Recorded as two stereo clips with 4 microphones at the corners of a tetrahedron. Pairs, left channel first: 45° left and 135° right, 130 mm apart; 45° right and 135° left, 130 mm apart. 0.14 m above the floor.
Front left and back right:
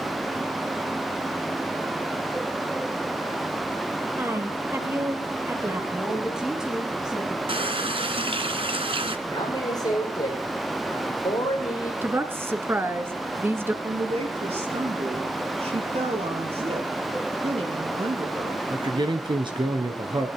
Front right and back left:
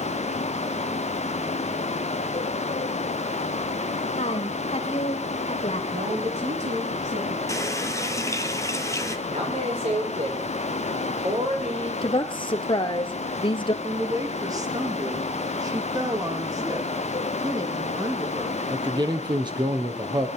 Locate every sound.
4.2 s a woman speaking: 70° right, 4 m
5.9 s a woman speaking: 140° left, 5 m
7.5 s a running tap: 105° right, 1.5 m
9.3 s a man speaking: 105° left, 9.5 m
12.0 s a woman speaking: 70° right, 1.9 m
13.8 s a woman speaking: 170° right, 4.5 m
18.7 s a man speaking: straight behind, 2.5 m